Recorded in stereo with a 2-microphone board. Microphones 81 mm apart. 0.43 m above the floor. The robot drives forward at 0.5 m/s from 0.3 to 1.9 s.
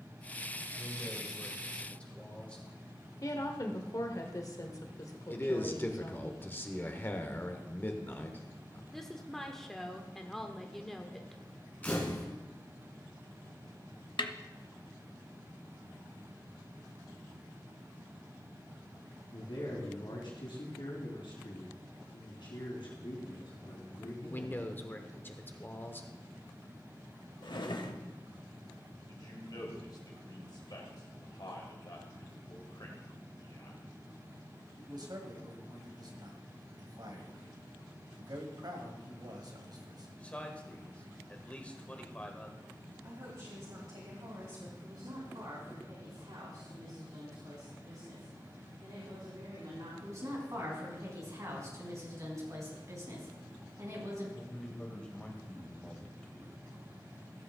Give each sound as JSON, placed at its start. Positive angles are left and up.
{"t": 0.8, "sound": "a man speaking", "side_deg": 10, "distance_m": 2.0}
{"t": 3.2, "sound": "a woman speaking", "side_deg": 45, "distance_m": 1.0}
{"t": 5.3, "sound": "a man speaking", "side_deg": 25, "distance_m": 1.0}
{"t": 8.9, "sound": "a woman speaking", "side_deg": 5, "distance_m": 0.8}
{"t": 11.8, "sound": "a camera shutter", "side_deg": 15, "distance_m": 3.0}
{"t": 14.2, "sound": "a snare drum", "side_deg": 75, "distance_m": 0.6}
{"t": 19.3, "sound": "a man speaking", "side_deg": 70, "distance_m": 3.5}
{"t": 24.3, "sound": "a man speaking", "side_deg": 25, "distance_m": 0.9}
{"t": 27.4, "sound": "a drawer", "side_deg": 70, "distance_m": 0.8}
{"t": 29.1, "sound": "a man speaking", "side_deg": 55, "distance_m": 2.0}
{"t": 34.8, "sound": "a man speaking", "side_deg": -55, "distance_m": 1.9}
{"t": 40.2, "sound": "a man speaking", "side_deg": 15, "distance_m": 1.4}
{"t": 43.0, "sound": "a woman speaking", "side_deg": -60, "distance_m": 2.0}
{"t": 44.8, "sound": "a woman speaking", "side_deg": -65, "distance_m": 3.5}
{"t": 50.0, "sound": "a woman speaking", "side_deg": -40, "distance_m": 3.5}
{"t": 54.4, "sound": "a man speaking", "side_deg": 10, "distance_m": 1.9}